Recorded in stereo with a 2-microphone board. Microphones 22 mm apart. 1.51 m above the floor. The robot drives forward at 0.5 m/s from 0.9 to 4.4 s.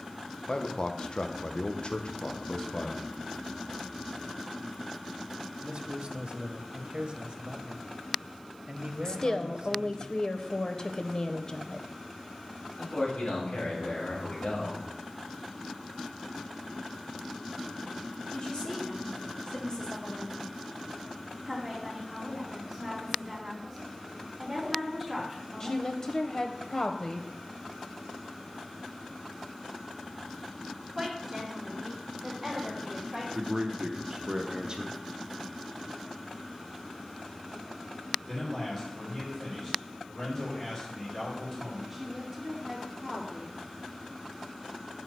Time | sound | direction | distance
0.5 | a man speaking | 40° left (ahead or behind) | 0.7 m
5.6 | a man speaking | 50° right (ahead or behind) | 0.7 m
9.1 | a woman speaking | 35° left (ahead or behind) | 0.5 m
12.8 | a man speaking | 65° left (ahead or behind) | 3 m
18.3 | a woman speaking | 30° left (ahead or behind) | 2.5 m
21.4 | a woman speaking | 10° right (ahead or behind) | 3 m
25.6 | a woman speaking | 35° left (ahead or behind) | 0.5 m
30.9 | a woman speaking | 20° right (ahead or behind) | 3 m
33.3 | a man speaking | 40° right (ahead or behind) | 0.6 m
38.3 | a man speaking | 20° left (ahead or behind) | 3.5 m
41.9 | a woman speaking | 15° right (ahead or behind) | 2 m